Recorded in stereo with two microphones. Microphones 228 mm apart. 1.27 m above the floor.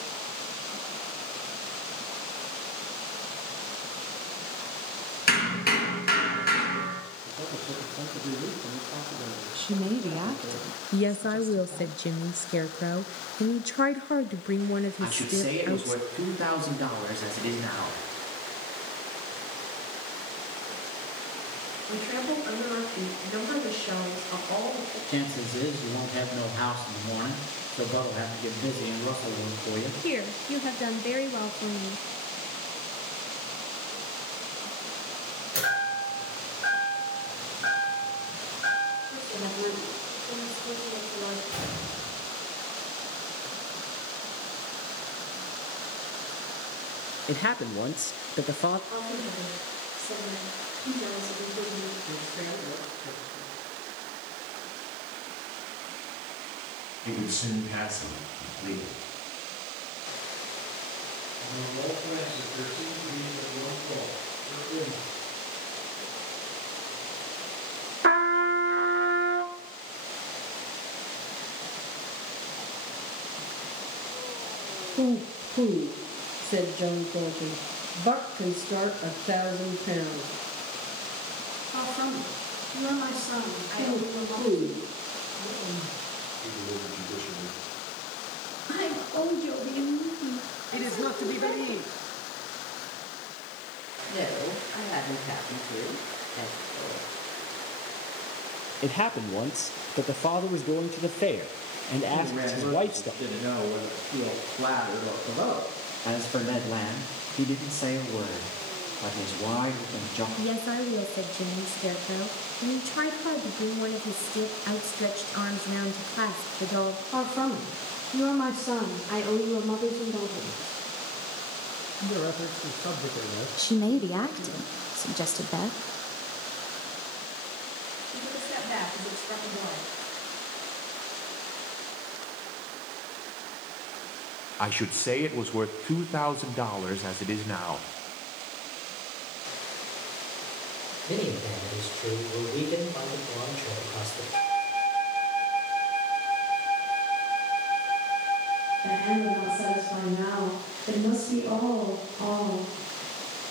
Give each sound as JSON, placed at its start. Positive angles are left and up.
{"t": 5.3, "sound": "hammering", "side_deg": 45, "distance_m": 1.4}
{"t": 7.2, "sound": "a man speaking", "side_deg": -40, "distance_m": 2.5}
{"t": 9.5, "sound": "a woman speaking", "side_deg": -25, "distance_m": 0.7}
{"t": 10.9, "sound": "a woman speaking", "side_deg": 55, "distance_m": 0.5}
{"t": 15.0, "sound": "a man speaking", "side_deg": -75, "distance_m": 2.5}
{"t": 21.9, "sound": "a woman speaking", "side_deg": -85, "distance_m": 4.5}
{"t": 25.1, "sound": "a man speaking", "side_deg": 60, "distance_m": 3.0}
{"t": 30.0, "sound": "a woman speaking", "side_deg": 40, "distance_m": 0.7}
{"t": 35.5, "sound": "a chime", "side_deg": -75, "distance_m": 5.0}
{"t": 39.1, "sound": "a woman speaking", "side_deg": -50, "distance_m": 4.5}
{"t": 41.5, "sound": "a gunshot", "side_deg": -35, "distance_m": 5.0}
{"t": 47.3, "sound": "a man speaking", "side_deg": 55, "distance_m": 0.6}
{"t": 48.9, "sound": "a woman speaking", "side_deg": -50, "distance_m": 4.5}
{"t": 52.1, "sound": "a man speaking", "side_deg": -70, "distance_m": 7.5}
{"t": 57.0, "sound": "a man speaking", "side_deg": -80, "distance_m": 7.0}
{"t": 61.4, "sound": "a man speaking", "side_deg": -85, "distance_m": 8.5}
{"t": 68.0, "sound": "a trumpet", "side_deg": -60, "distance_m": 0.6}
{"t": 75.0, "sound": "a woman speaking", "side_deg": -35, "distance_m": 1.5}
{"t": 81.7, "sound": "a woman speaking", "side_deg": -60, "distance_m": 3.0}
{"t": 83.8, "sound": "a woman speaking", "side_deg": -40, "distance_m": 4.0}
{"t": 85.4, "sound": "a man speaking", "side_deg": -55, "distance_m": 4.0}
{"t": 88.7, "sound": "a woman speaking", "side_deg": 70, "distance_m": 2.5}
{"t": 90.7, "sound": "a man speaking", "side_deg": 60, "distance_m": 1.1}
{"t": 94.1, "sound": "a woman speaking", "side_deg": 85, "distance_m": 2.0}
{"t": 98.8, "sound": "a man speaking", "side_deg": 30, "distance_m": 0.7}
{"t": 102.1, "sound": "a man speaking", "side_deg": -60, "distance_m": 2.0}
{"t": 106.0, "sound": "a man speaking", "side_deg": 25, "distance_m": 2.5}
{"t": 110.4, "sound": "a woman speaking", "side_deg": 65, "distance_m": 1.4}
{"t": 117.1, "sound": "a woman speaking", "side_deg": 0, "distance_m": 2.0}
{"t": 122.0, "sound": "a man speaking", "side_deg": 60, "distance_m": 1.1}
{"t": 123.6, "sound": "a woman speaking", "side_deg": 15, "distance_m": 0.9}
{"t": 128.1, "sound": "a woman speaking", "side_deg": -65, "distance_m": 4.0}
{"t": 134.6, "sound": "a man speaking", "side_deg": 10, "distance_m": 0.9}
{"t": 141.1, "sound": "a man speaking", "side_deg": 25, "distance_m": 4.0}
{"t": 144.3, "sound": "a flute", "side_deg": 35, "distance_m": 1.8}
{"t": 148.8, "sound": "a woman speaking", "side_deg": -60, "distance_m": 5.5}